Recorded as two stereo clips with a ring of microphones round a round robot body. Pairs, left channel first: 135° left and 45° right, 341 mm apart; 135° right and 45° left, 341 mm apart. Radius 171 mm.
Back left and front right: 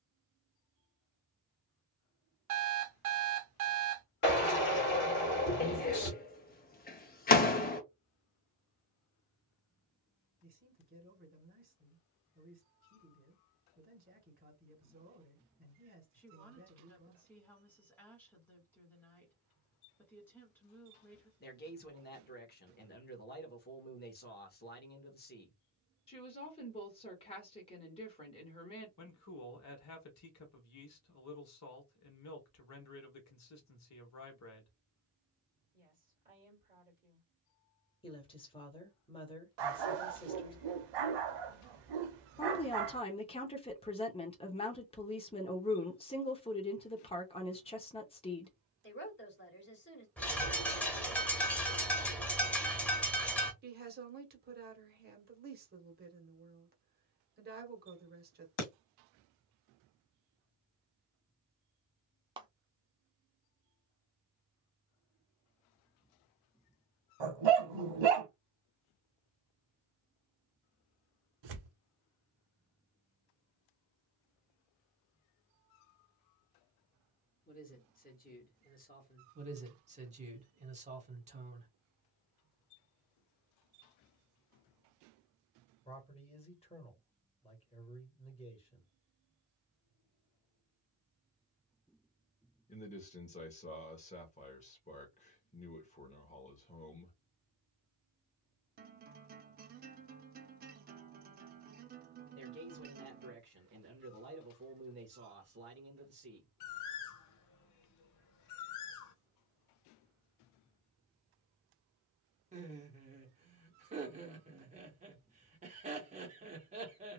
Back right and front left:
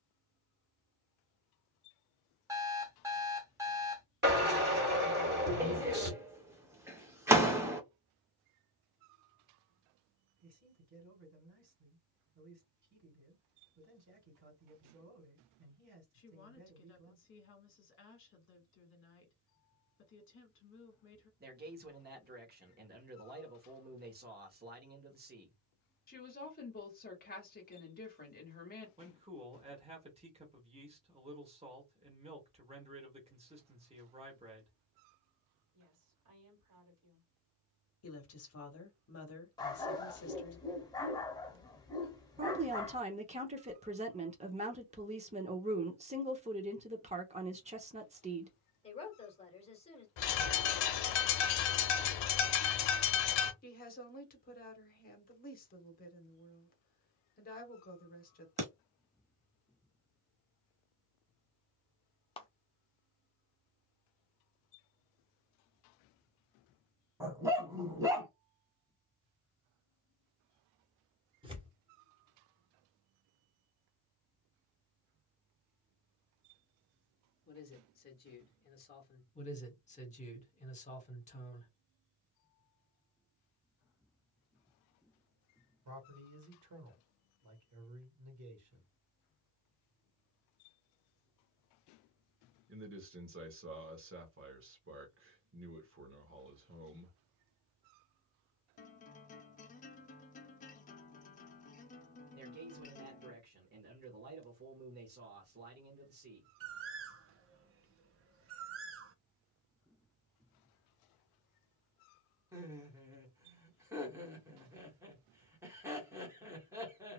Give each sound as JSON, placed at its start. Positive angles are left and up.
{"t": 2.5, "sound": "an alarm clock", "azimuth_deg": -35, "distance_m": 0.6}
{"t": 4.2, "sound": "a drill", "azimuth_deg": 95, "distance_m": 1.8}
{"t": 5.6, "sound": "a door slam", "azimuth_deg": 120, "distance_m": 0.8}
{"t": 10.4, "sound": "a man speaking", "azimuth_deg": 15, "distance_m": 2.5}
{"t": 16.1, "sound": "a woman speaking", "azimuth_deg": -145, "distance_m": 1.4}
{"t": 21.4, "sound": "a man speaking", "azimuth_deg": 90, "distance_m": 1.0}
{"t": 26.1, "sound": "a woman speaking", "azimuth_deg": -165, "distance_m": 1.2}
{"t": 29.0, "sound": "a man speaking", "azimuth_deg": 115, "distance_m": 1.1}
{"t": 35.7, "sound": "a woman speaking", "azimuth_deg": 15, "distance_m": 1.9}
{"t": 38.0, "sound": "a woman speaking", "azimuth_deg": -155, "distance_m": 1.0}
{"t": 39.6, "sound": "a dog barking", "azimuth_deg": -55, "distance_m": 0.6}
{"t": 42.4, "sound": "a woman speaking", "azimuth_deg": 85, "distance_m": 0.8}
{"t": 48.8, "sound": "a woman speaking", "azimuth_deg": 165, "distance_m": 1.4}
{"t": 50.2, "sound": "a bird", "azimuth_deg": -140, "distance_m": 0.7}
{"t": 53.6, "sound": "a woman speaking", "azimuth_deg": -90, "distance_m": 1.0}
{"t": 58.6, "sound": "breaking glass", "azimuth_deg": 115, "distance_m": 1.3}
{"t": 62.4, "sound": "a clap", "azimuth_deg": -95, "distance_m": 0.6}
{"t": 67.2, "sound": "a dog barking", "azimuth_deg": -35, "distance_m": 1.1}
{"t": 71.4, "sound": "tearing paper", "azimuth_deg": -30, "distance_m": 1.3}
{"t": 77.5, "sound": "a man speaking", "azimuth_deg": -175, "distance_m": 0.9}
{"t": 79.3, "sound": "a man speaking", "azimuth_deg": -90, "distance_m": 1.3}
{"t": 85.8, "sound": "a man speaking", "azimuth_deg": 65, "distance_m": 1.4}
{"t": 92.7, "sound": "a man speaking", "azimuth_deg": 75, "distance_m": 0.9}
{"t": 98.8, "sound": "a guitar", "azimuth_deg": -85, "distance_m": 0.6}
{"t": 102.3, "sound": "a man speaking", "azimuth_deg": 0, "distance_m": 1.2}
{"t": 106.6, "sound": "a bird", "azimuth_deg": 95, "distance_m": 0.5}
{"t": 112.5, "sound": "laughter", "azimuth_deg": -25, "distance_m": 1.2}